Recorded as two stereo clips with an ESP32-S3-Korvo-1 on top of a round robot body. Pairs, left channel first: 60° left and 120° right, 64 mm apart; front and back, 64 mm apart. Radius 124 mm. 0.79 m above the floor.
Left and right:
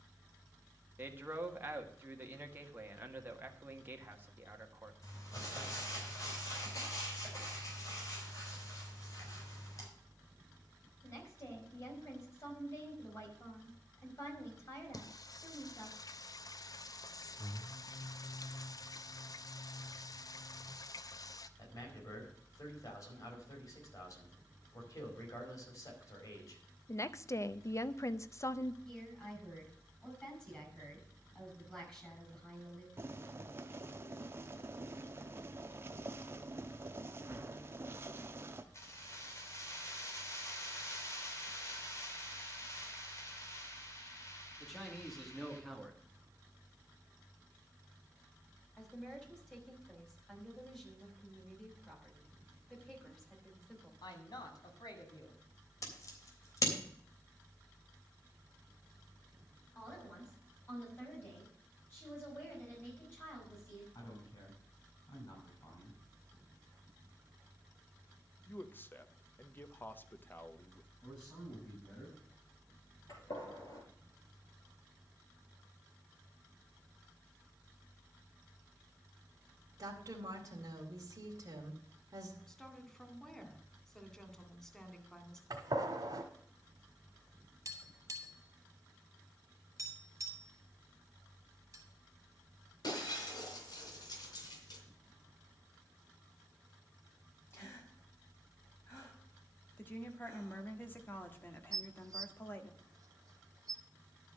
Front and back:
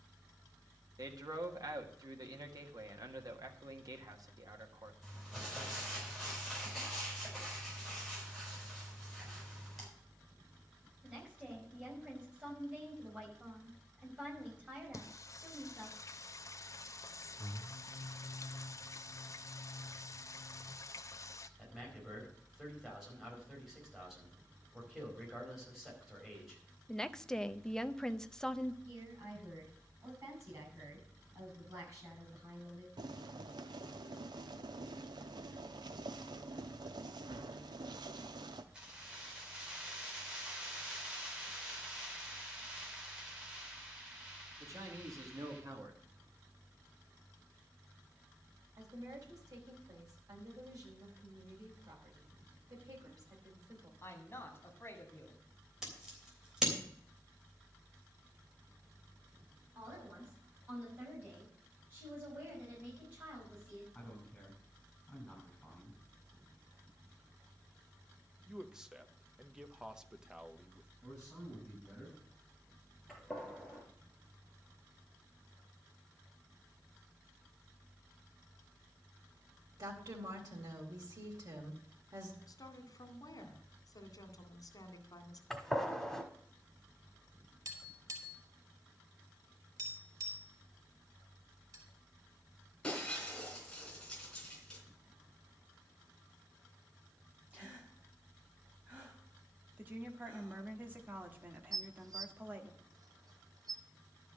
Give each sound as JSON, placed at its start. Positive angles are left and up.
{"t": 1.0, "sound": "a man speaking", "azimuth_deg": 180, "distance_m": 1.9}
{"t": 5.0, "sound": "crumpling", "azimuth_deg": 95, "distance_m": 5.0}
{"t": 11.0, "sound": "a woman speaking", "azimuth_deg": 105, "distance_m": 5.0}
{"t": 14.9, "sound": "singing", "azimuth_deg": 40, "distance_m": 0.7}
{"t": 21.6, "sound": "a man speaking", "azimuth_deg": 95, "distance_m": 4.5}
{"t": 26.9, "sound": "a woman speaking", "azimuth_deg": 80, "distance_m": 0.8}
{"t": 28.9, "sound": "a woman speaking", "azimuth_deg": 135, "distance_m": 6.0}
{"t": 33.0, "sound": "boiling", "azimuth_deg": -175, "distance_m": 0.6}
{"t": 38.7, "sound": "keys jangling", "azimuth_deg": 105, "distance_m": 2.5}
{"t": 44.6, "sound": "a man speaking", "azimuth_deg": 145, "distance_m": 2.0}
{"t": 48.8, "sound": "a woman speaking", "azimuth_deg": 140, "distance_m": 4.5}
{"t": 54.0, "sound": "a woman speaking", "azimuth_deg": 60, "distance_m": 2.5}
{"t": 55.8, "sound": "scissors", "azimuth_deg": 100, "distance_m": 3.5}
{"t": 59.8, "sound": "a woman speaking", "azimuth_deg": 115, "distance_m": 5.0}
{"t": 64.0, "sound": "a man speaking", "azimuth_deg": 90, "distance_m": 4.5}
{"t": 68.5, "sound": "a man speaking", "azimuth_deg": 105, "distance_m": 1.1}
{"t": 71.0, "sound": "a man speaking", "azimuth_deg": 115, "distance_m": 7.0}
{"t": 73.1, "sound": "a gunshot", "azimuth_deg": 95, "distance_m": 3.0}
{"t": 79.8, "sound": "a woman speaking", "azimuth_deg": -160, "distance_m": 2.5}
{"t": 82.5, "sound": "a woman speaking", "azimuth_deg": -25, "distance_m": 2.0}
{"t": 85.5, "sound": "a gunshot", "azimuth_deg": -85, "distance_m": 1.1}
{"t": 87.7, "sound": "tapping", "azimuth_deg": -155, "distance_m": 3.0}
{"t": 92.8, "sound": "breaking glass", "azimuth_deg": 80, "distance_m": 3.5}
{"t": 97.5, "sound": "a gasp", "azimuth_deg": 110, "distance_m": 5.5}
{"t": 99.8, "sound": "a woman speaking", "azimuth_deg": 120, "distance_m": 1.8}
{"t": 101.7, "sound": "dishes clattering", "azimuth_deg": -155, "distance_m": 0.6}